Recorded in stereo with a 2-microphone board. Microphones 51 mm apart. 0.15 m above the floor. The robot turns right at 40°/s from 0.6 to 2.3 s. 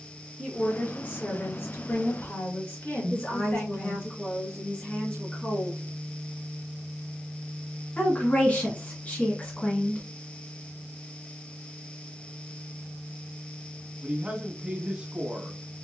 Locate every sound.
0.4 s a woman speaking: 35° left, 2 m; by 4.1 s 100° left, 2 m
3.1 s a woman speaking: 25° left (ahead or behind), 1.6 m
8.0 s a woman speaking: 30° left (ahead or behind), 1.3 m
14.0 s a man speaking: 25° right (ahead or behind), 1.1 m